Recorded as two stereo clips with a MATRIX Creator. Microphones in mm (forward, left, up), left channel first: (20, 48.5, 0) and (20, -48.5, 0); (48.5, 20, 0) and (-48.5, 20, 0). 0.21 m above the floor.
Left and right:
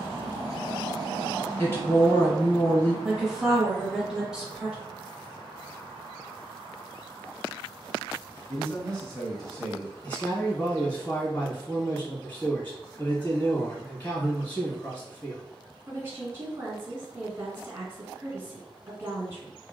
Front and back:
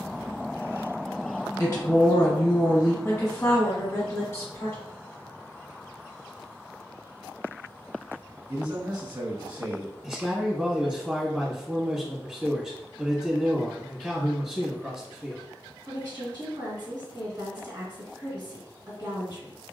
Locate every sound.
1.6 s a woman speaking: 30° left, 1.5 m
3.0 s a woman speaking: 15° right, 1.4 m
8.5 s a man speaking: 170° left, 1.6 m
10.0 s a man speaking: 115° left, 1.0 m
15.9 s a woman speaking: 140° right, 1.9 m